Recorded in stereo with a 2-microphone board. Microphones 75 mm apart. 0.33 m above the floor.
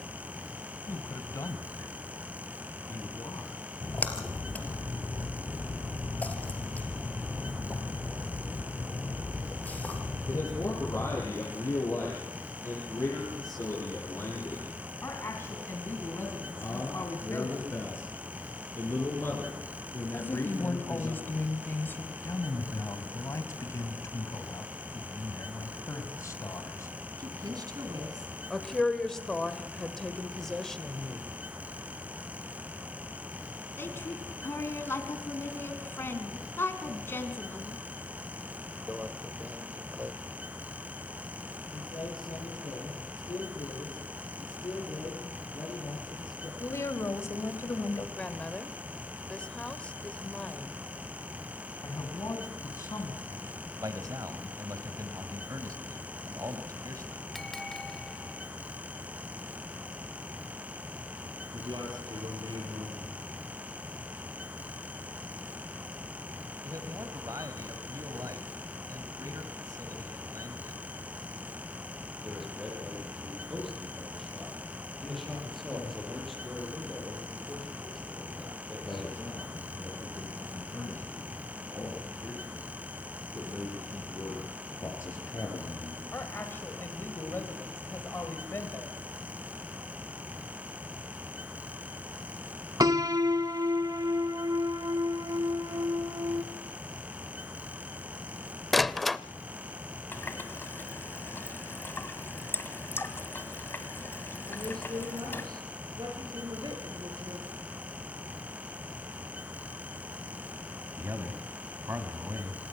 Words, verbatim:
could have done it. It has more variety of real life and greater facility of language. Our actual and legal residence is uh, always there with us. The little mother, when that we weren't always doing things down in the dog, the lights begin to twinkle up in there like earth stars. You pinched your lips. A curious thought had taken possession of me. They treat the courier like a familiar friend, like a gentleman. Go up the band to play. Julia rose and went to the window. Grandmother, this house is mine. I have watched the summit. By the sound, I must have been talking earnestly and almost fiercely. The glass was really warm. It has more variety of real life and greater facility of language. There is red light being posted by the shop. And the shop itself is a large square window with the portraits that light it down. All fiercely. The very word thoughts as a traveler. Our actual and legal residence has always been there. The other, farther away.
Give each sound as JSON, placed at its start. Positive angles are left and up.
{"t": 0.9, "sound": "a man speaking", "side_deg": 50, "distance_m": 1.5}
{"t": 3.8, "sound": "a splash", "side_deg": 20, "distance_m": 3.0}
{"t": 10.3, "sound": "a man speaking", "side_deg": 40, "distance_m": 8.0}
{"t": 15.0, "sound": "a woman speaking", "side_deg": 35, "distance_m": 2.5}
{"t": 16.6, "sound": "a man speaking", "side_deg": 35, "distance_m": 4.5}
{"t": 20.1, "sound": "a woman speaking", "side_deg": 30, "distance_m": 2.5}
{"t": 22.2, "sound": "a man speaking", "side_deg": 45, "distance_m": 2.5}
{"t": 27.2, "sound": "a woman speaking", "side_deg": -60, "distance_m": 3.0}
{"t": 28.5, "sound": "a woman speaking", "side_deg": 5, "distance_m": 1.4}
{"t": 33.8, "sound": "a woman speaking", "side_deg": 35, "distance_m": 2.5}
{"t": 38.9, "sound": "a microwave", "side_deg": -20, "distance_m": 0.9}
{"t": 41.7, "sound": "a man speaking", "side_deg": 65, "distance_m": 7.5}
{"t": 46.6, "sound": "a woman speaking", "side_deg": 45, "distance_m": 1.7}
{"t": 48.2, "sound": "a woman speaking", "side_deg": 15, "distance_m": 1.1}
{"t": 51.8, "sound": "a man speaking", "side_deg": 50, "distance_m": 3.5}
{"t": 53.8, "sound": "a man speaking", "side_deg": -50, "distance_m": 1.9}
{"t": 57.4, "sound": "a bell", "side_deg": 5, "distance_m": 1.3}
{"t": 61.5, "sound": "a man speaking", "side_deg": -80, "distance_m": 8.0}
{"t": 66.6, "sound": "a man speaking", "side_deg": -55, "distance_m": 1.8}
{"t": 72.2, "sound": "a man speaking", "side_deg": 0, "distance_m": 9.0}
{"t": 78.8, "sound": "a man speaking", "side_deg": 30, "distance_m": 6.0}
{"t": 84.7, "sound": "a man speaking", "side_deg": 40, "distance_m": 6.0}
{"t": 86.1, "sound": "a woman speaking", "side_deg": 35, "distance_m": 1.8}
{"t": 92.8, "sound": "a piano", "side_deg": -60, "distance_m": 0.6}
{"t": 98.7, "sound": "a door slam", "side_deg": 0, "distance_m": 0.6}
{"t": 100.1, "sound": "a running tap", "side_deg": 30, "distance_m": 1.6}
{"t": 104.5, "sound": "a woman speaking", "side_deg": -65, "distance_m": 5.5}
{"t": 111.0, "sound": "a man speaking", "side_deg": -35, "distance_m": 1.8}